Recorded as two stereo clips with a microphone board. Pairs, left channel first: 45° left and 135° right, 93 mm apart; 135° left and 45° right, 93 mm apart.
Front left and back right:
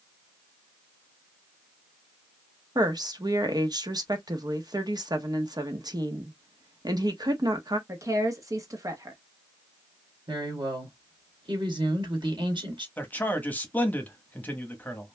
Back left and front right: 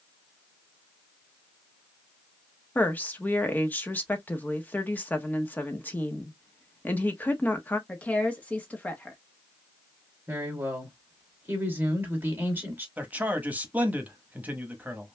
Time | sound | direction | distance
2.8 | a woman speaking | 160° right | 1.0 m
7.9 | a woman speaking | 160° right | 1.0 m
10.3 | a woman speaking | 110° right | 2.5 m
13.0 | a man speaking | straight ahead | 1.1 m